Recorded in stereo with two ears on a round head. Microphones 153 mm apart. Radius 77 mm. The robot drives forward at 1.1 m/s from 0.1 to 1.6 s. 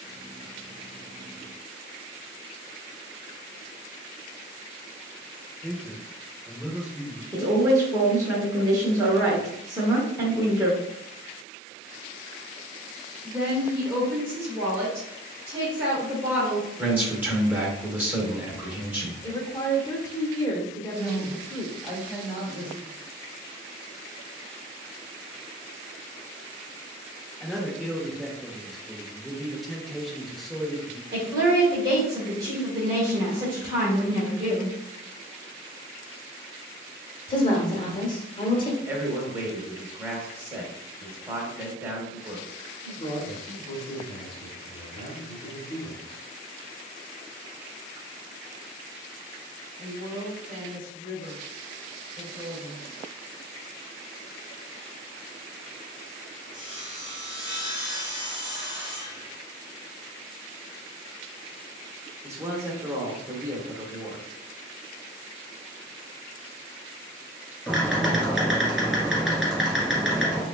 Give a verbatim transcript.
It always forms when the conditions are right, summer and winter. Then he opens his wallet, takes out the bottle. Brents returned back with a sudden apprehension. It required thirteen years to get known the truth. I cannot listen. Another ill effect of this case will be the temptation to soil it. A flurry at the gates of the chief of the nation at such a time would never do. "'Tis well," said Athos. "I will take." Everyone waited with his grasp set, his body bent down to work. A world-famous river of golden. This was, after all, the real tug of war.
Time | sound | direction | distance
5.6 | a man speaking | centre (ahead or behind) | 0.9 m
7.3 | a woman speaking | 20° right (ahead or behind) | 0.8 m
13.2 | a woman speaking | 10° right (ahead or behind) | 1.2 m
16.8 | a man speaking | 10° right (ahead or behind) | 1.0 m
19.2 | a woman speaking | 20° left (ahead or behind) | 0.8 m
20.9 | a woman speaking | 10° right (ahead or behind) | 1.6 m
27.4 | a man speaking | centre (ahead or behind) | 0.8 m
31.1 | a woman speaking | 20° right (ahead or behind) | 1.6 m
37.3 | a woman speaking | 25° left (ahead or behind) | 1.2 m
38.9 | a man speaking | 15° right (ahead or behind) | 1.0 m
42.9 | a man speaking | 30° left (ahead or behind) | 1.2 m
49.8 | a woman speaking | 45° right (ahead or behind) | 1.3 m
56.5 | sawing | 5° right (ahead or behind) | 1.9 m
62.2 | a man speaking | 15° right (ahead or behind) | 0.8 m
67.7 | typing on a keyboard | centre (ahead or behind) | 1.6 m